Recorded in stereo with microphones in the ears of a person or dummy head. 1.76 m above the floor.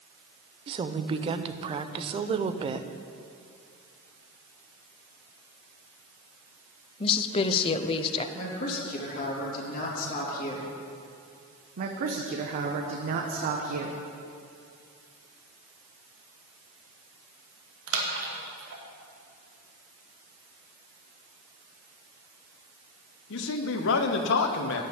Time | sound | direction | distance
0.7 | a woman speaking | 30° right (ahead or behind) | 0.6 m
7.0 | a woman speaking | 30° left (ahead or behind) | 0.8 m
8.3 | a man speaking | 50° left (ahead or behind) | 3 m
11.8 | a man speaking | 45° right (ahead or behind) | 1.1 m
17.9 | a splash | 80° right | 2 m
23.3 | a man speaking | 80° left | 1.1 m